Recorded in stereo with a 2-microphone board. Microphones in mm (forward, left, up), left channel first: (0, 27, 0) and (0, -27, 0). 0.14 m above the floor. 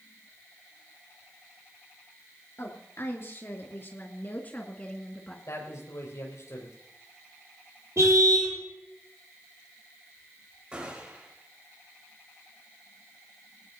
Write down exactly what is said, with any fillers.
Oh, I am sure that we shall have no trouble getting them to bark. That is the way he understood it.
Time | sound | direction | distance
2.6 | a woman speaking | 55° left (ahead or behind) | 2.5 m
5.5 | a man speaking | 60° left (ahead or behind) | 6 m
8.0 | a car horn | 60° right (ahead or behind) | 9 m
10.7 | a gunshot | 20° right (ahead or behind) | 5.5 m